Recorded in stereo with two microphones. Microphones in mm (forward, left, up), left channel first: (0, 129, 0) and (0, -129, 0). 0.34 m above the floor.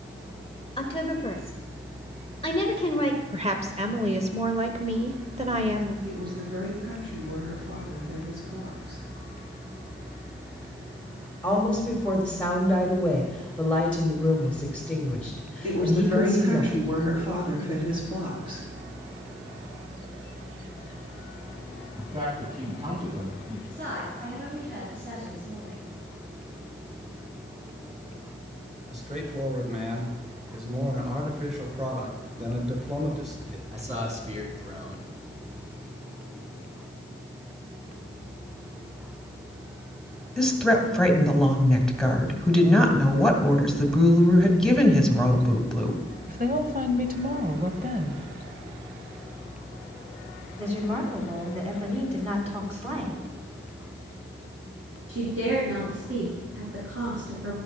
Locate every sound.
0.8 s a woman speaking: 20° left (ahead or behind), 1.1 m
3.3 s a woman speaking: 25° right (ahead or behind), 0.9 m
6.0 s a woman speaking: 65° right (ahead or behind), 6 m
11.4 s a woman speaking: 5° left (ahead or behind), 1.7 m
15.6 s a woman speaking: 20° right (ahead or behind), 6 m
22.0 s a man speaking: 25° right (ahead or behind), 6 m
23.7 s a woman speaking: 40° right (ahead or behind), 5.5 m
28.9 s a man speaking: 25° right (ahead or behind), 4 m
33.7 s a man speaking: 25° right (ahead or behind), 3 m
40.4 s a woman speaking: centre (ahead or behind), 1.9 m
46.3 s a woman speaking: 35° right (ahead or behind), 1.5 m
50.6 s a woman speaking: 25° right (ahead or behind), 3.5 m
55.1 s a woman speaking: 70° right (ahead or behind), 5.5 m